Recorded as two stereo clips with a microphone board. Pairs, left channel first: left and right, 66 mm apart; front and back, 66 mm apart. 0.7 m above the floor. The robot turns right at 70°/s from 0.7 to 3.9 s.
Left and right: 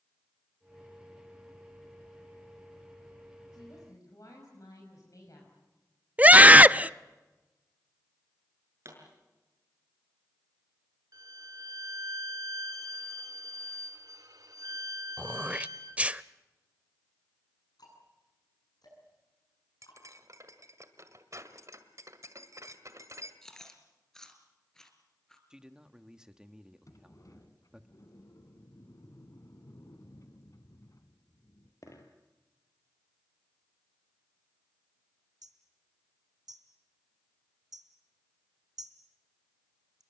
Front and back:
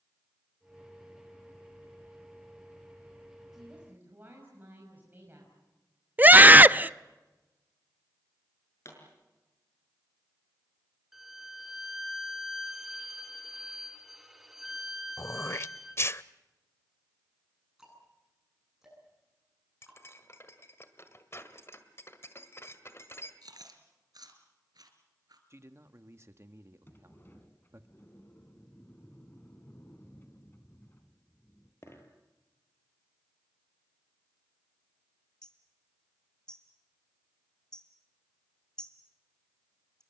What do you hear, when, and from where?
3.5 s a woman speaking: 95° left, 5 m; by 5.6 s 120° left, 5 m
6.2 s a scream: 135° right, 0.5 m
8.8 s a pop: 45° right, 6.5 m
11.1 s a violin: 95° right, 2 m
15.2 s throat clearing: 30° right, 0.5 m
17.8 s ticking: 95° left, 9 m
19.8 s cutlery clinking: 50° right, 1.8 m
23.4 s chewing: 170° left, 2.5 m
25.5 s a man speaking: 165° right, 1.4 m
26.9 s a sliding door: 55° left, 2 m
31.8 s a dropped coin: 50° left, 3 m
35.4 s hammering: 80° right, 2 m